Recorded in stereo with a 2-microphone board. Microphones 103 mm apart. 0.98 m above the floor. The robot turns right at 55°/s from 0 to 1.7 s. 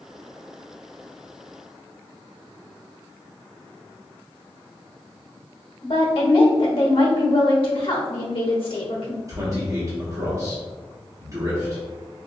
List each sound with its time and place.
5.8 s a woman speaking: 60° left (ahead or behind), 1.0 m
9.3 s a man speaking: 30° right (ahead or behind), 1.2 m